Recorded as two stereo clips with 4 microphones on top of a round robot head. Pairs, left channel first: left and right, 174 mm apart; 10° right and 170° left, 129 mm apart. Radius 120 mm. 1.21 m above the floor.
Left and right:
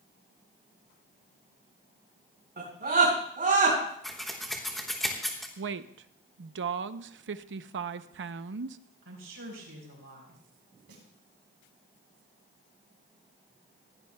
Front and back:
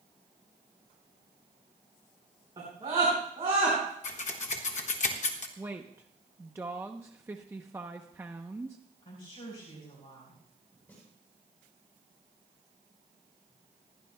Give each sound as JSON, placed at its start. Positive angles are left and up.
{"t": 2.6, "sound": "a scream", "azimuth_deg": -120, "distance_m": 4.5}
{"t": 4.0, "sound": "scissors", "azimuth_deg": 0, "distance_m": 1.2}
{"t": 5.6, "sound": "a woman speaking", "azimuth_deg": -110, "distance_m": 0.7}
{"t": 9.0, "sound": "a woman speaking", "azimuth_deg": -65, "distance_m": 4.5}
{"t": 10.9, "sound": "a snare drum", "azimuth_deg": -85, "distance_m": 7.0}